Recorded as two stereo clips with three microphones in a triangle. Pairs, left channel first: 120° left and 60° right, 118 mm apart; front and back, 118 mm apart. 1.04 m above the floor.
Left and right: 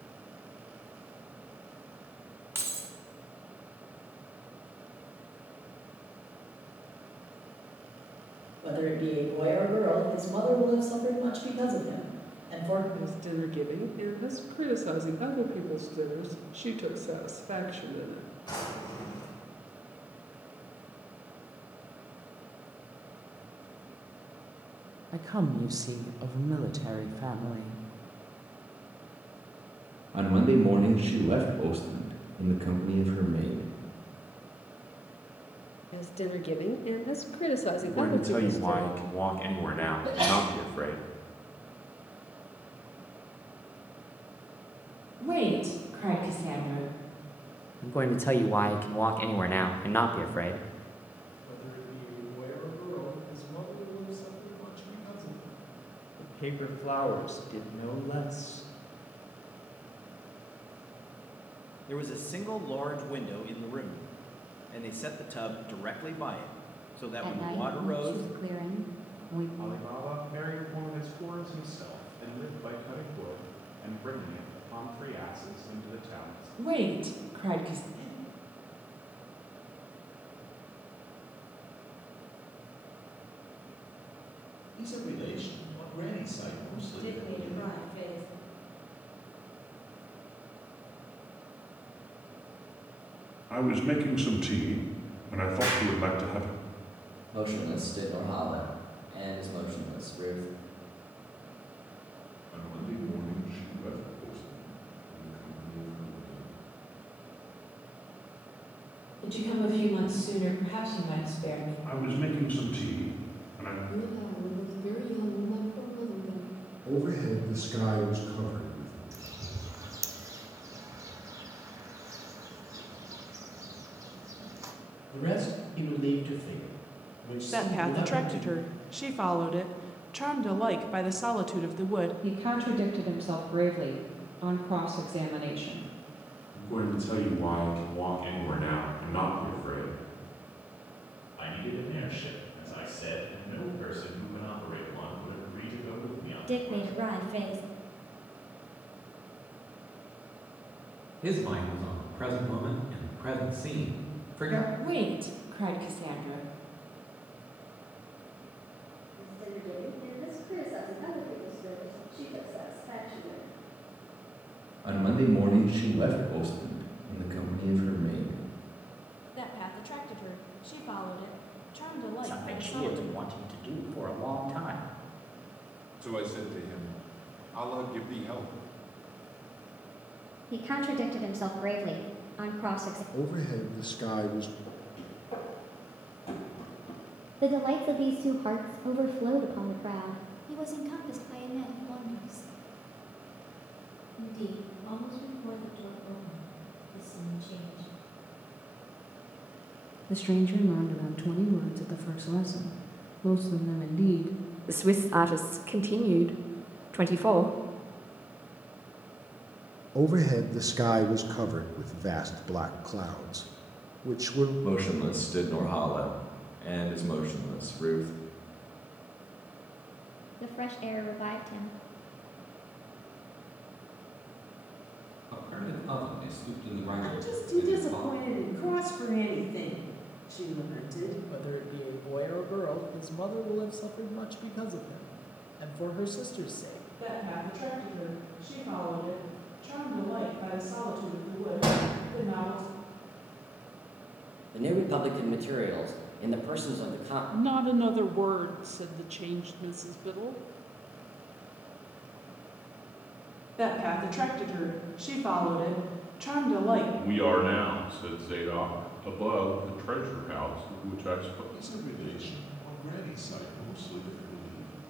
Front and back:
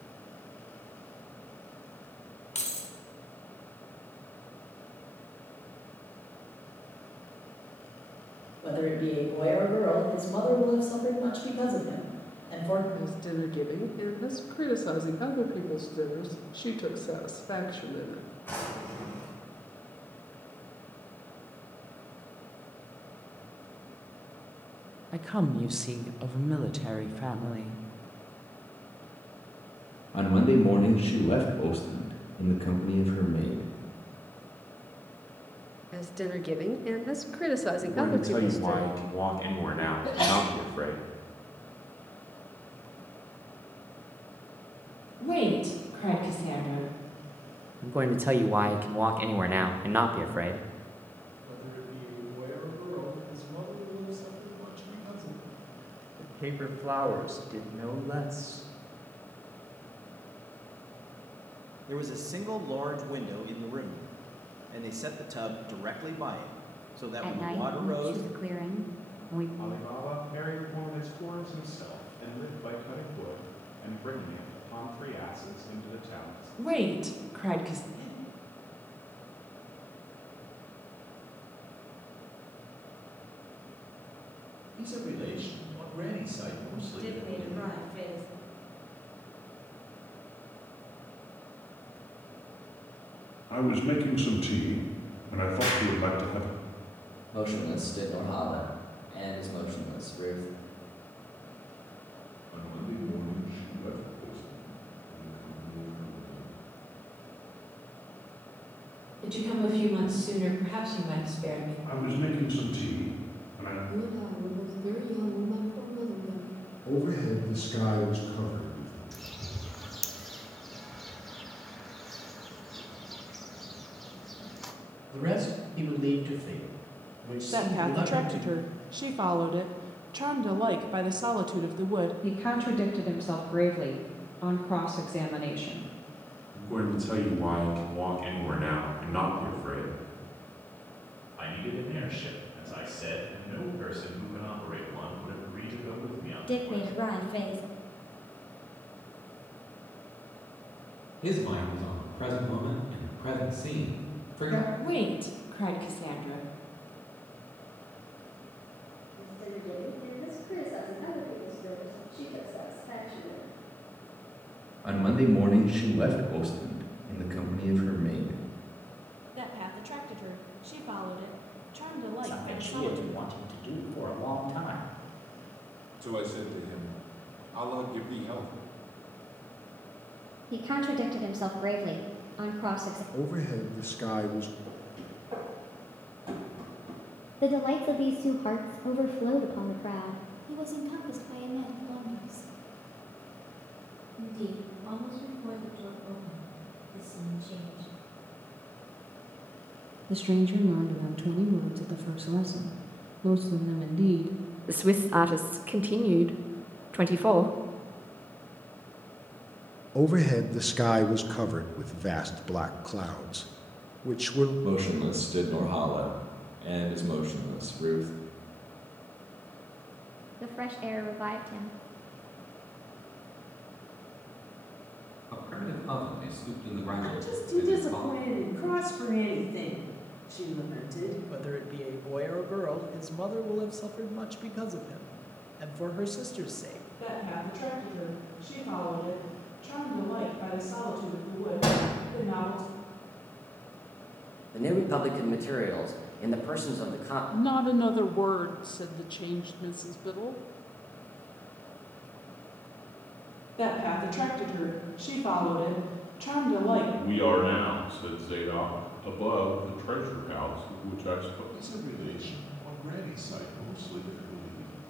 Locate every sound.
2.5 s keys jangling: 10° left, 1.0 m
8.6 s a man speaking: 40° right, 4 m
12.9 s a woman speaking: 50° right, 1.0 m
18.5 s a drawer: 70° left, 3.5 m
25.1 s a woman speaking: 95° right, 0.6 m
30.1 s a man speaking: 30° right, 0.9 m
35.9 s a woman speaking: 90° left, 0.7 m
37.8 s a man speaking: 50° left, 1.3 m
40.0 s a sneeze: 35° right, 2.5 m
45.2 s a woman speaking: 5° left, 3 m
47.8 s a man speaking: 145° left, 0.7 m
51.4 s a man speaking: 155° left, 3.5 m
56.2 s a woman speaking: 115° left, 1.0 m
61.9 s a man speaking: straight behind, 0.9 m
67.2 s a woman speaking: 105° right, 1.0 m
69.6 s a man speaking: 15° right, 1.2 m
76.6 s a woman speaking: 95° right, 1.3 m
77.9 s breathing: 45° right, 2.5 m
84.8 s a man speaking: 110° left, 4.5 m
87.0 s a woman speaking: 90° left, 4 m
93.5 s a man speaking: 25° left, 2 m
95.6 s an explosion: straight ahead, 2.5 m
97.3 s a man speaking: 25° right, 2.5 m
102.5 s a man speaking: 35° left, 3.5 m
109.2 s a woman speaking: 95° left, 4.5 m
111.8 s a man speaking: 40° left, 3.5 m
113.9 s a woman speaking: 125° left, 3 m
116.8 s a man speaking: straight ahead, 3.5 m
119.1 s a bird: 85° right, 0.7 m
125.1 s a man speaking: 125° left, 4.5 m
127.5 s a woman speaking: 145° right, 0.7 m
132.2 s a woman speaking: 70° right, 0.9 m
136.5 s a man speaking: 90° left, 3.5 m
141.4 s a man speaking: 110° left, 3.5 m
146.5 s a woman speaking: 45° right, 1.1 m
151.2 s a man speaking: 15° left, 4 m
154.8 s a woman speaking: 30° right, 1.3 m
159.2 s a woman speaking: 10° right, 3 m
164.8 s a man speaking: 95° right, 2 m
169.4 s a woman speaking: 160° left, 1.2 m
172.2 s a man speaking: 20° left, 1.8 m
176.0 s a man speaking: 140° right, 1.6 m
180.5 s a woman speaking: 130° right, 0.8 m
183.1 s a man speaking: 70° left, 0.9 m
184.7 s knocking: 140° left, 4.5 m
187.4 s a woman speaking: 25° right, 0.7 m
190.5 s a woman speaking: 145° right, 1.5 m
194.2 s a woman speaking: 115° left, 1.5 m
200.1 s a woman speaking: 170° right, 1.0 m
204.7 s a woman speaking: 115° right, 0.6 m
209.9 s a man speaking: 90° right, 0.6 m
214.6 s a man speaking: 170° right, 1.2 m
220.4 s a woman speaking: 105° left, 0.5 m
225.3 s a man speaking: 75° right, 3 m
227.0 s a woman speaking: 60° left, 2.5 m
231.3 s a man speaking: 85° left, 0.9 m
237.0 s a woman speaking: 20° right, 2.5 m
241.6 s a door slam: 20° right, 3.5 m
244.5 s a man speaking: 65° right, 1.2 m
247.3 s a woman speaking: 50° right, 0.5 m
253.6 s a woman speaking: 25° left, 3 m
257.0 s a man speaking: 20° left, 1.8 m
261.5 s a man speaking: 130° left, 2.5 m